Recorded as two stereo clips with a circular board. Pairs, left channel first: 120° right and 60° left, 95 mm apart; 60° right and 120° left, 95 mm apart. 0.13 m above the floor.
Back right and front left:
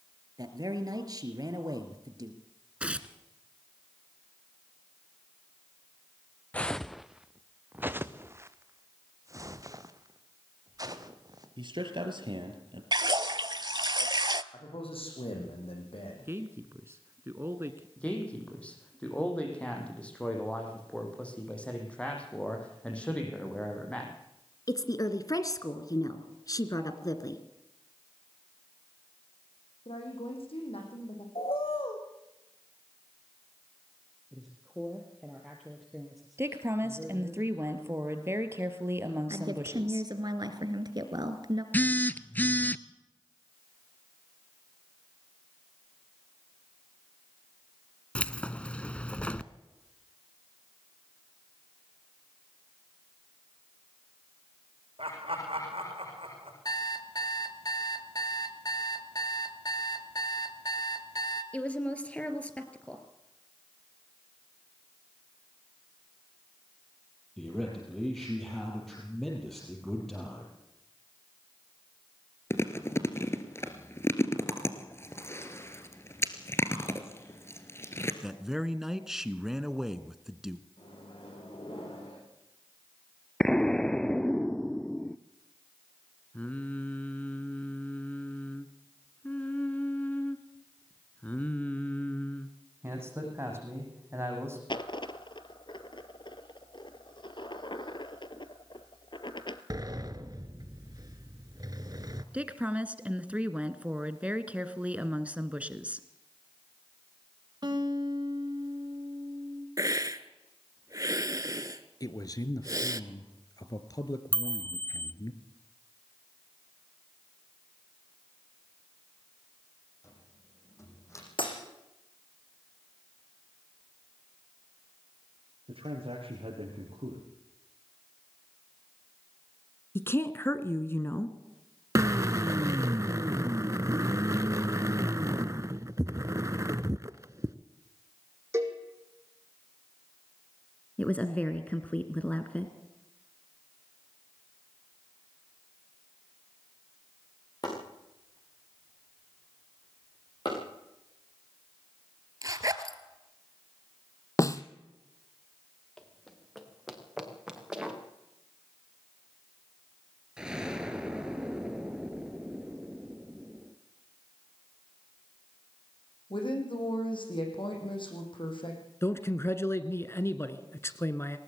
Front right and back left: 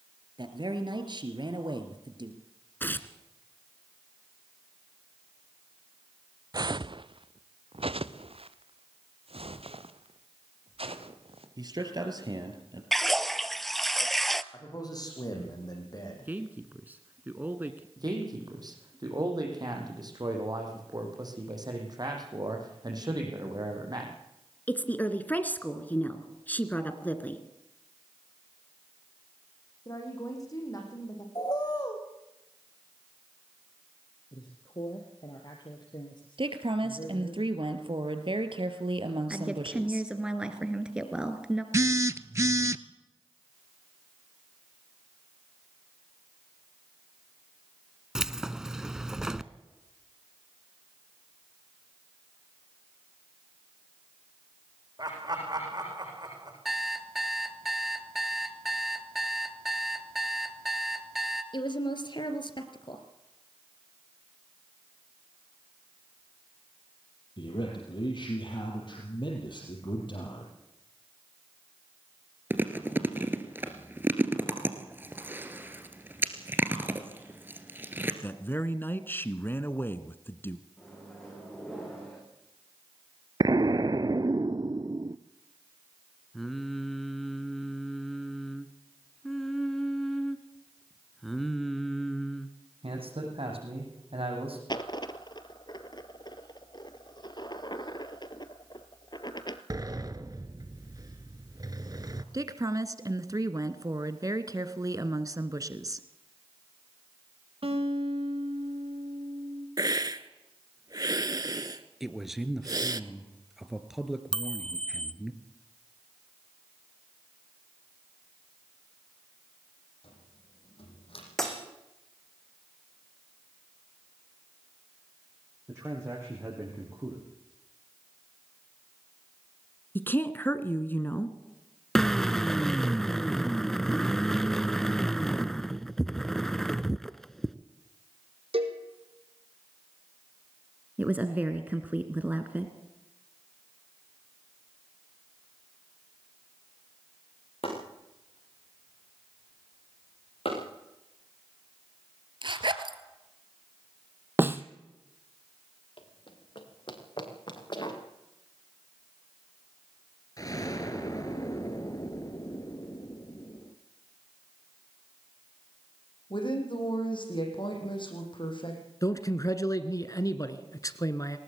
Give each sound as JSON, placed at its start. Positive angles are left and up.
{"t": 0.4, "sound": "a man speaking", "azimuth_deg": 100, "distance_m": 2.5}
{"t": 2.8, "sound": "tearing paper", "azimuth_deg": -10, "distance_m": 1.2}
{"t": 6.5, "sound": "footsteps", "azimuth_deg": 165, "distance_m": 0.6}
{"t": 11.6, "sound": "a man speaking", "azimuth_deg": 85, "distance_m": 3.5}
{"t": 12.9, "sound": "a splash", "azimuth_deg": 25, "distance_m": 0.6}
{"t": 14.5, "sound": "a man speaking", "azimuth_deg": -105, "distance_m": 7.5}
{"t": 16.2, "sound": "a man speaking", "azimuth_deg": 75, "distance_m": 1.2}
{"t": 18.0, "sound": "a man speaking", "azimuth_deg": 165, "distance_m": 6.0}
{"t": 24.7, "sound": "a woman speaking", "azimuth_deg": -125, "distance_m": 2.0}
{"t": 29.9, "sound": "a woman speaking", "azimuth_deg": -110, "distance_m": 7.5}
{"t": 31.4, "sound": "a bird", "azimuth_deg": -105, "distance_m": 4.5}
{"t": 34.3, "sound": "a man speaking", "azimuth_deg": -30, "distance_m": 2.5}
{"t": 36.4, "sound": "a woman speaking", "azimuth_deg": 120, "distance_m": 2.5}
{"t": 39.3, "sound": "a woman speaking", "azimuth_deg": 40, "distance_m": 2.0}
{"t": 41.7, "sound": "a phone buzzing", "azimuth_deg": 175, "distance_m": 0.5}
{"t": 48.1, "sound": "keys jangling", "azimuth_deg": -170, "distance_m": 0.8}
{"t": 55.0, "sound": "laughter", "azimuth_deg": 75, "distance_m": 8.0}
{"t": 56.6, "sound": "an alarm clock", "azimuth_deg": -155, "distance_m": 1.6}
{"t": 61.5, "sound": "a woman speaking", "azimuth_deg": -45, "distance_m": 2.5}
{"t": 67.4, "sound": "a man speaking", "azimuth_deg": -30, "distance_m": 4.5}
{"t": 72.5, "sound": "chewing", "azimuth_deg": -175, "distance_m": 1.9}
{"t": 78.2, "sound": "a man speaking", "azimuth_deg": -20, "distance_m": 1.2}
{"t": 80.8, "sound": "a microwave", "azimuth_deg": -145, "distance_m": 8.0}
{"t": 83.4, "sound": "an explosion", "azimuth_deg": 155, "distance_m": 0.5}
{"t": 86.3, "sound": "singing", "azimuth_deg": -150, "distance_m": 1.5}
{"t": 92.8, "sound": "a man speaking", "azimuth_deg": 125, "distance_m": 8.0}
{"t": 94.7, "sound": "a dropped coin", "azimuth_deg": -95, "distance_m": 1.2}
{"t": 99.7, "sound": "a sliding door", "azimuth_deg": 90, "distance_m": 1.2}
{"t": 102.3, "sound": "a woman speaking", "azimuth_deg": 130, "distance_m": 1.3}
{"t": 107.6, "sound": "a guitar", "azimuth_deg": 105, "distance_m": 4.0}
{"t": 109.8, "sound": "a hiss", "azimuth_deg": 95, "distance_m": 0.9}
{"t": 112.0, "sound": "a man speaking", "azimuth_deg": -155, "distance_m": 1.8}
{"t": 114.3, "sound": "a chime", "azimuth_deg": -130, "distance_m": 0.5}
{"t": 120.0, "sound": "a cupboard door", "azimuth_deg": -60, "distance_m": 7.0}
{"t": 121.4, "sound": "breaking glass", "azimuth_deg": -145, "distance_m": 4.5}
{"t": 125.7, "sound": "a man speaking", "azimuth_deg": 60, "distance_m": 5.0}
{"t": 129.9, "sound": "a woman speaking", "azimuth_deg": -100, "distance_m": 1.4}
{"t": 131.9, "sound": "a drill", "azimuth_deg": 25, "distance_m": 0.6}
{"t": 138.5, "sound": "a cowbell", "azimuth_deg": 120, "distance_m": 3.5}
{"t": 141.0, "sound": "a woman speaking", "azimuth_deg": 180, "distance_m": 1.3}
{"t": 147.6, "sound": "chopping", "azimuth_deg": -75, "distance_m": 10.0}
{"t": 152.4, "sound": "a zipper", "azimuth_deg": 105, "distance_m": 1.4}
{"t": 154.4, "sound": "a snare drum", "azimuth_deg": -175, "distance_m": 1.1}
{"t": 156.0, "sound": "running footsteps", "azimuth_deg": -35, "distance_m": 4.0}
{"t": 160.4, "sound": "an explosion", "azimuth_deg": -20, "distance_m": 2.0}
{"t": 166.3, "sound": "a woman speaking", "azimuth_deg": -90, "distance_m": 6.0}
{"t": 169.0, "sound": "a man speaking", "azimuth_deg": -75, "distance_m": 1.4}